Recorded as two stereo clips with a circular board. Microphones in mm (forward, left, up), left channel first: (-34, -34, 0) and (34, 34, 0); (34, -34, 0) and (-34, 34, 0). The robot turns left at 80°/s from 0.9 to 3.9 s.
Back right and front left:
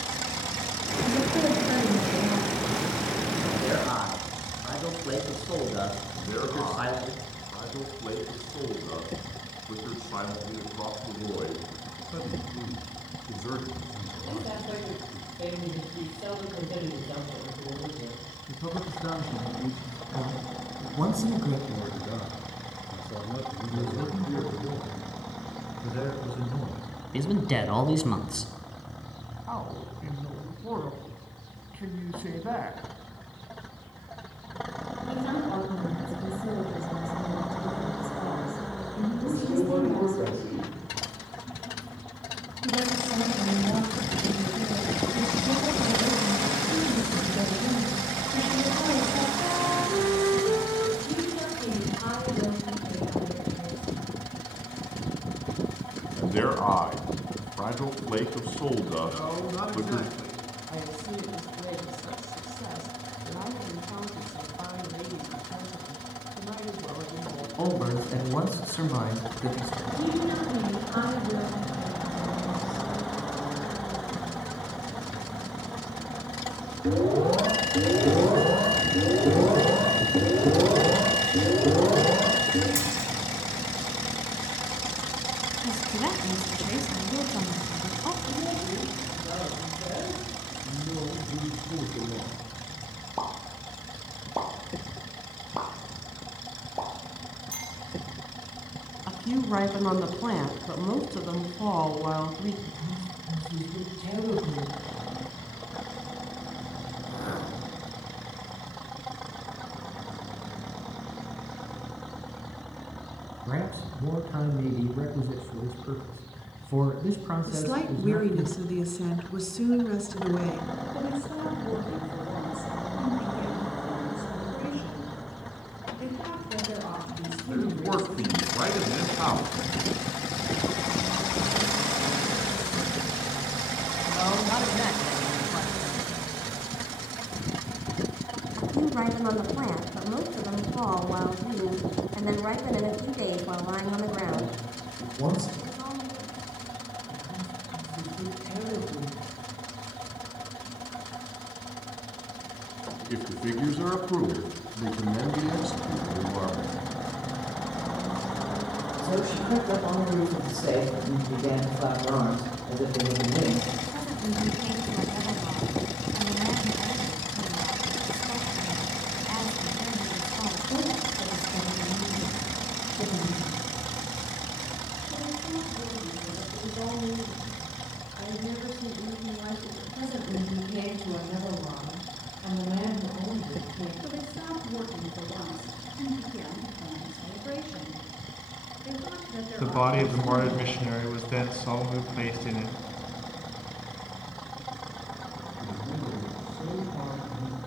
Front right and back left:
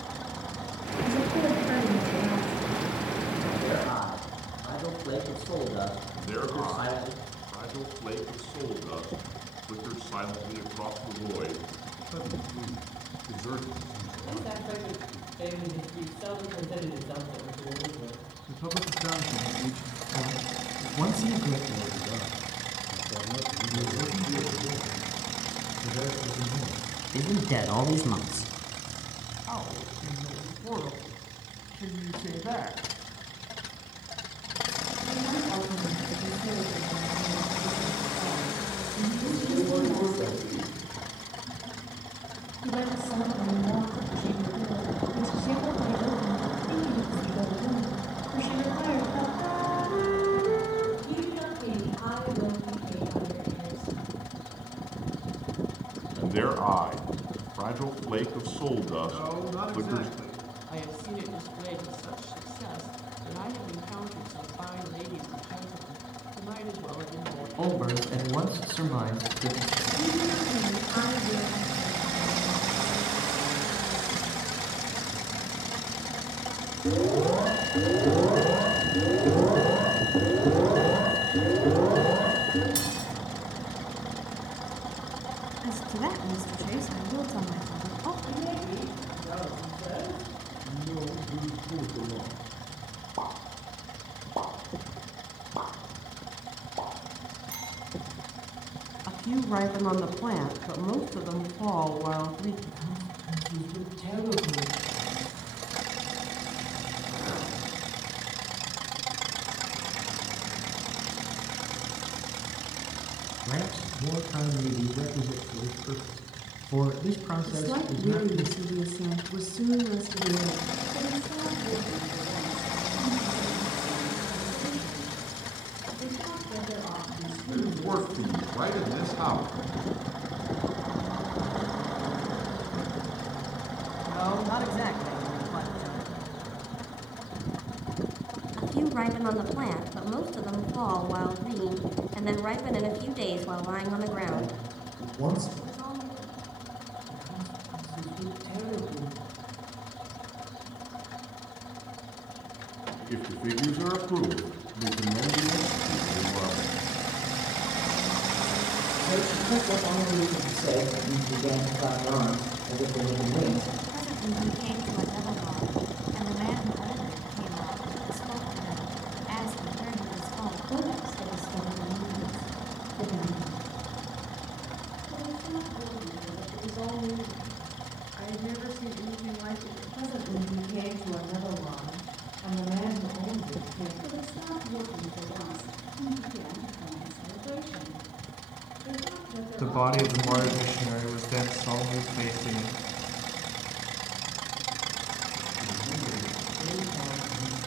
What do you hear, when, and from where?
1.0 s a woman speaking: 140° left, 3 m; by 2.5 s 15° left, 3 m
3.5 s a man speaking: 5° right, 1.7 m; by 7.1 s 40° right, 1.7 m
6.1 s a man speaking: 135° right, 1.8 m
12.1 s a man speaking: 85° right, 2 m
14.2 s a man speaking: 50° left, 7 m
18.5 s a man speaking: 130° right, 1.3 m
20.1 s a man speaking: 55° left, 1.7 m
21.7 s a man speaking: straight behind, 2 m
23.7 s a man speaking: 150° left, 2 m
27.1 s a man speaking: 55° right, 1.1 m
29.5 s a man speaking: 80° left, 1.2 m
35.1 s a woman speaking: 140° right, 6 m
39.2 s a man speaking: 110° left, 7.5 m
42.6 s a woman speaking: 15° left, 4 m
49.3 s a flute: 80° left, 7.5 m
50.9 s a woman speaking: 100° right, 5.5 m
56.2 s a man speaking: 165° right, 1.1 m
59.1 s a man speaking: straight behind, 1.6 m
60.7 s a woman speaking: 30° left, 1.7 m
67.6 s a man speaking: 170° right, 1.7 m
69.9 s a woman speaking: 10° left, 3 m
76.8 s an alarm: 75° left, 3.5 m
82.8 s dishes clattering: 15° right, 1.5 m
85.6 s a woman speaking: 145° left, 1.0 m
88.2 s a woman speaking: 105° left, 8 m
90.7 s a man speaking: 90° left, 2 m
93.2 s a pop: 125° left, 2 m
97.5 s a clink: 55° left, 6 m
99.1 s a woman speaking: 45° right, 1.0 m
102.6 s a man speaking: 50° left, 7 m
106.9 s a whoosh: 175° right, 4 m
113.5 s a man speaking: 30° left, 1.1 m
117.5 s a woman speaking: 135° left, 1.5 m
120.9 s a woman speaking: 110° left, 3.5 m
127.5 s a man speaking: 115° left, 1.8 m
134.1 s a man speaking: 70° right, 1.0 m
138.6 s a woman speaking: 40° left, 1.3 m
144.2 s a man speaking: 90° left, 3.5 m
145.6 s a woman speaking: 100° left, 1.7 m
147.1 s a man speaking: 100° left, 4 m
153.1 s a man speaking: 40° right, 1.3 m
159.0 s a man speaking: 100° left, 7.5 m
163.9 s a woman speaking: 45° left, 1.3 m
170.7 s a woman speaking: 145° right, 4 m
175.1 s a woman speaking: 105° left, 4 m
176.5 s a woman speaking: 80° left, 3 m
179.9 s a woman speaking: 70° left, 5.5 m
184.0 s a woman speaking: 120° left, 3 m
189.6 s a man speaking: 70° right, 1.2 m
195.6 s a man speaking: 110° left, 7 m